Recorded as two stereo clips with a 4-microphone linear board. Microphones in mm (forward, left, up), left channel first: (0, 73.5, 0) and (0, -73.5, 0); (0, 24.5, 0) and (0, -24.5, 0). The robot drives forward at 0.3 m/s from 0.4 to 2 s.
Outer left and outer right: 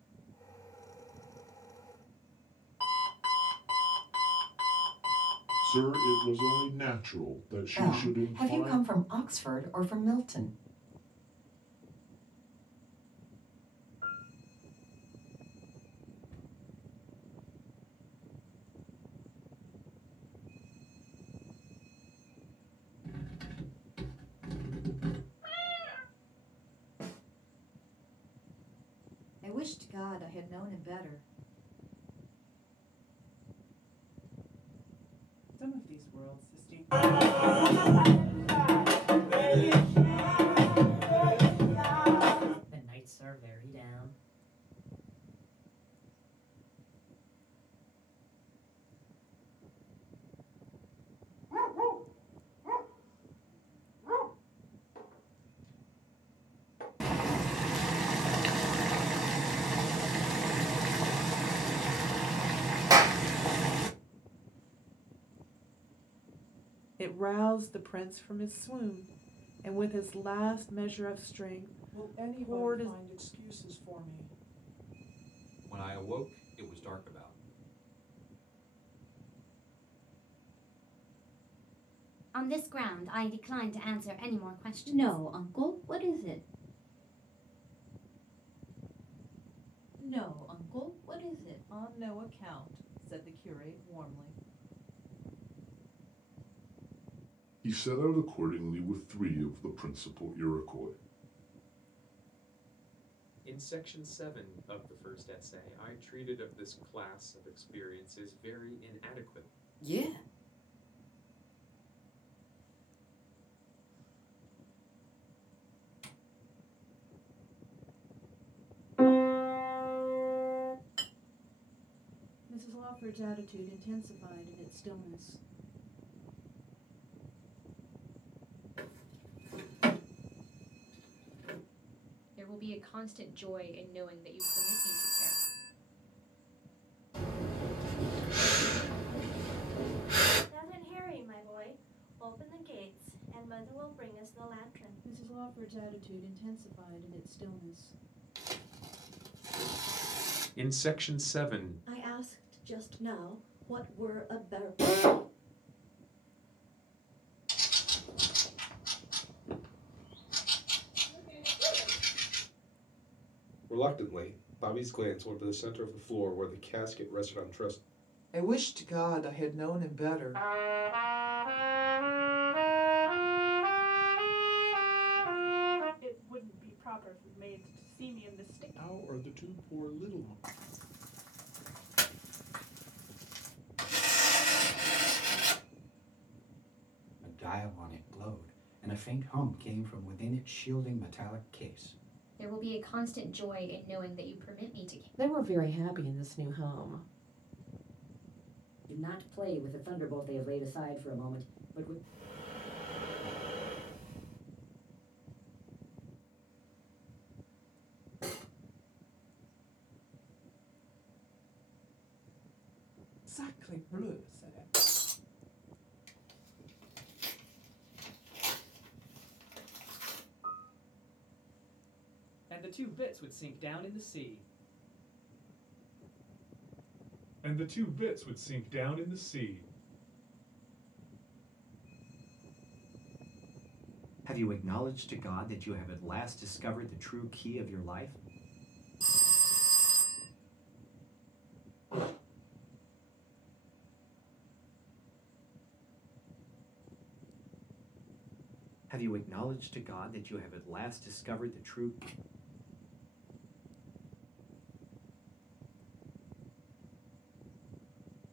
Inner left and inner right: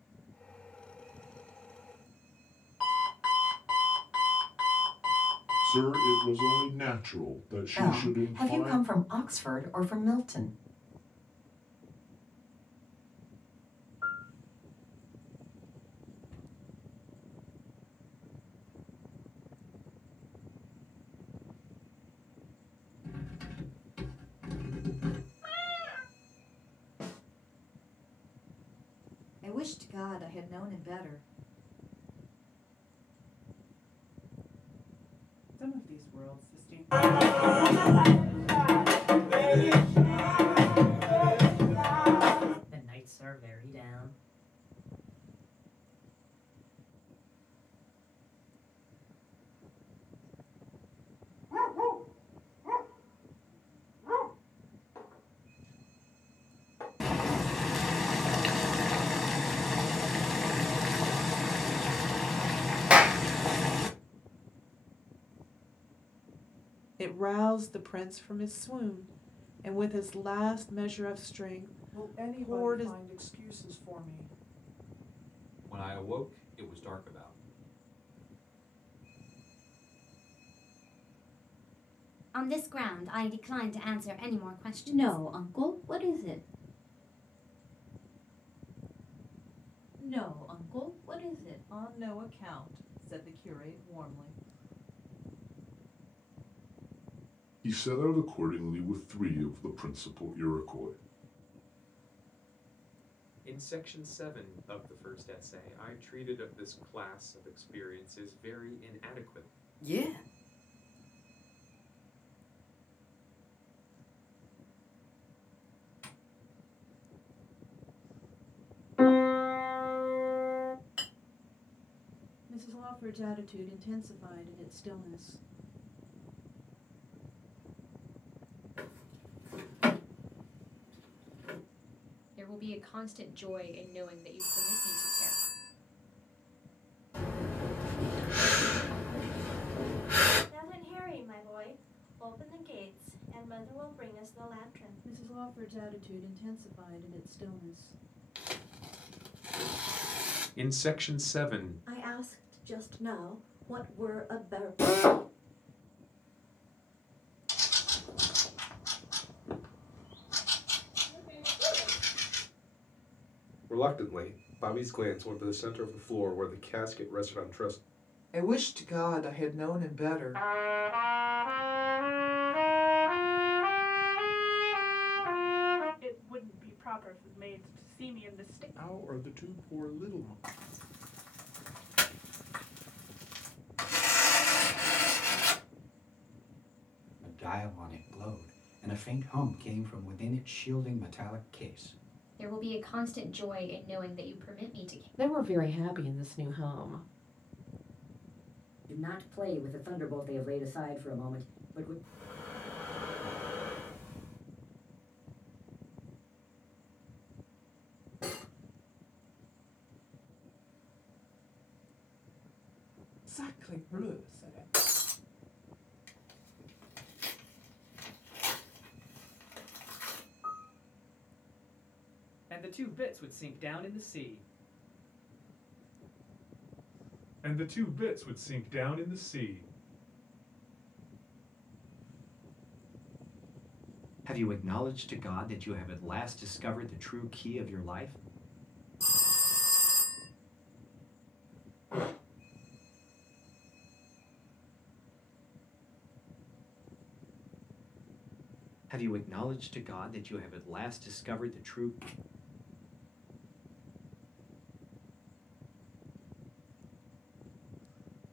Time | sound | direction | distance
2.8 | an alarm clock | 15° right (ahead or behind) | 1.4 m
5.6 | a man speaking | 30° right (ahead or behind) | 1.5 m
7.8 | a woman speaking | 10° right (ahead or behind) | 1.9 m
14.0 | a piano | 85° right | 0.7 m
16.3 | a cupboard door | 15° left (ahead or behind) | 1.6 m
23.0 | cutlery clinking | centre (ahead or behind) | 1.6 m
25.4 | a cat meowing | 25° left (ahead or behind) | 1.5 m
27.0 | a snare drum | 15° left (ahead or behind) | 1.0 m
29.4 | a woman speaking | 10° right (ahead or behind) | 1.2 m
35.6 | a woman speaking | 35° left (ahead or behind) | 0.9 m
36.9 | singing | 5° left (ahead or behind) | 1.3 m
42.7 | a man speaking | 25° right (ahead or behind) | 1.6 m
51.5 | a dog barking | 10° right (ahead or behind) | 1.0 m
55.0 | a clink | 75° left (ahead or behind) | 0.7 m
57.0 | boiling | centre (ahead or behind) | 0.5 m
62.9 | a clap | 25° right (ahead or behind) | 0.6 m
67.0 | a woman speaking | 10° left (ahead or behind) | 0.5 m
71.9 | a woman speaking | 40° right (ahead or behind) | 1.1 m
75.7 | a man speaking | centre (ahead or behind) | 1.6 m
82.3 | a woman speaking | 10° left (ahead or behind) | 0.7 m
84.9 | a woman speaking | 5° left (ahead or behind) | 1.2 m
90.0 | a woman speaking | 25° left (ahead or behind) | 1.1 m
91.7 | a woman speaking | centre (ahead or behind) | 0.5 m
97.6 | a man speaking | 5° right (ahead or behind) | 0.6 m
103.4 | a man speaking | 35° left (ahead or behind) | 0.7 m
109.8 | a man speaking | 35° left (ahead or behind) | 0.5 m
116.0 | tapping | 45° left (ahead or behind) | 1.5 m
119.0 | a piano | 10° left (ahead or behind) | 1.1 m
121.0 | a clink | 20° right (ahead or behind) | 1.6 m
122.5 | a woman speaking | 10° right (ahead or behind) | 0.7 m
128.8 | a drawer | 25° right (ahead or behind) | 1.4 m
132.4 | a woman speaking | 5° right (ahead or behind) | 0.8 m
134.4 | a phone ringing | 20° left (ahead or behind) | 0.8 m
137.1 | breathing | 30° left (ahead or behind) | 1.6 m
140.5 | a woman speaking | 10° right (ahead or behind) | 1.7 m
145.0 | a woman speaking | 25° right (ahead or behind) | 1.0 m
148.3 | tearing paper | 25° right (ahead or behind) | 0.5 m
150.6 | a man speaking | centre (ahead or behind) | 0.6 m
151.9 | a woman speaking | 50° right (ahead or behind) | 1.4 m
154.8 | a drill | 50° left (ahead or behind) | 0.8 m
157.5 | a bird | 70° left (ahead or behind) | 0.7 m
163.7 | a man speaking | 50° left (ahead or behind) | 0.7 m
168.3 | a woman speaking | 30° left (ahead or behind) | 0.8 m
170.3 | a trumpet | 30° right (ahead or behind) | 0.8 m
176.0 | a woman speaking | 20° right (ahead or behind) | 1.7 m
178.8 | a man speaking | 50° left (ahead or behind) | 0.5 m
180.4 | frying | 20° left (ahead or behind) | 0.9 m
183.8 | tearing paper | 55° left (ahead or behind) | 1.4 m
187.2 | a man speaking | 10° left (ahead or behind) | 1.2 m
192.4 | a woman speaking | 15° left (ahead or behind) | 1.5 m
195.2 | a woman speaking | 20° right (ahead or behind) | 0.6 m
198.9 | a man speaking | 30° left (ahead or behind) | 1.3 m
202.0 | breathing | 50° left (ahead or behind) | 1.7 m
208.2 | cutlery clinking | 15° right (ahead or behind) | 1.8 m
213.3 | a woman speaking | 20° left (ahead or behind) | 0.7 m
214.7 | breaking glass | 35° right (ahead or behind) | 0.5 m
216.1 | tearing paper | 45° left (ahead or behind) | 0.9 m
220.4 | a piano | 35° right (ahead or behind) | 0.8 m
222.5 | a man speaking | 35° left (ahead or behind) | 0.7 m
227.4 | a man speaking | 45° right (ahead or behind) | 1.6 m
234.3 | a man speaking | 20° left (ahead or behind) | 0.7 m
239.0 | a phone ringing | 60° left (ahead or behind) | 1.2 m
241.9 | a thud | 40° left (ahead or behind) | 0.9 m
248.9 | a man speaking | 15° left (ahead or behind) | 0.5 m
252.0 | writing | 30° left (ahead or behind) | 0.9 m